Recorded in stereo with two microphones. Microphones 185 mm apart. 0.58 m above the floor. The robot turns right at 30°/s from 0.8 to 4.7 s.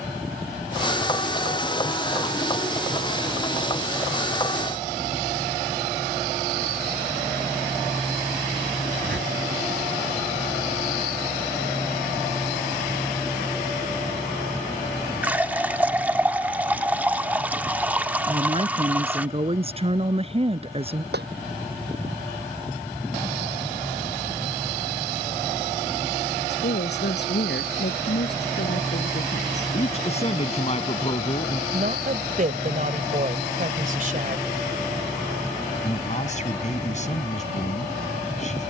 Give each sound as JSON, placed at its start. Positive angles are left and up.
{"t": 9.0, "sound": "a whoosh", "side_deg": -80}
{"t": 15.2, "sound": "a running tap", "side_deg": -10}
{"t": 18.3, "sound": "a woman speaking", "side_deg": -30}
{"t": 21.1, "sound": "a snare drum", "side_deg": -65}
{"t": 26.5, "sound": "a woman speaking", "side_deg": 70}
{"t": 29.7, "sound": "a man speaking", "side_deg": 35}
{"t": 31.7, "sound": "a woman speaking", "side_deg": -45}
{"t": 35.8, "sound": "a man speaking", "side_deg": 40}